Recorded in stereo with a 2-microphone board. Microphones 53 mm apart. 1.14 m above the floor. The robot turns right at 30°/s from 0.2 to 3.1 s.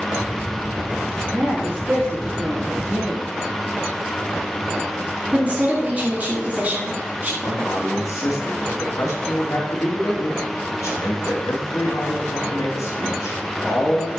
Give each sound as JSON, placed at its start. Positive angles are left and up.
{"t": 1.3, "sound": "a woman speaking", "azimuth_deg": -150, "distance_m": 2.0}
{"t": 5.3, "sound": "a woman speaking", "side_deg": -30, "distance_m": 2.5}
{"t": 7.4, "sound": "a man speaking", "side_deg": 70, "distance_m": 3.0}